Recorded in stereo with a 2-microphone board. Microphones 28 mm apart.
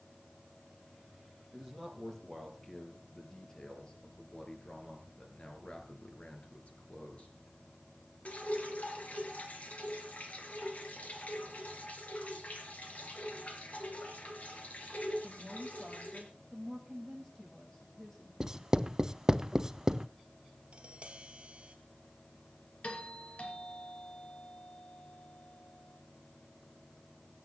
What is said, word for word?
It is not worthwhile to give the details of the bloody drama that now rapidly ran to its close. The more you thought of it, the more convinced he was of his innocence.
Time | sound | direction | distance
1.5 | a man speaking | 10° left (ahead or behind) | 5.5 m
8.2 | dripping | 65° left (ahead or behind) | 3.5 m
15.2 | a woman speaking | 20° left (ahead or behind) | 7.5 m
18.4 | writing | 25° right (ahead or behind) | 0.5 m
20.7 | tapping | 45° right (ahead or behind) | 2.5 m
22.8 | a doorbell | 55° left (ahead or behind) | 2.5 m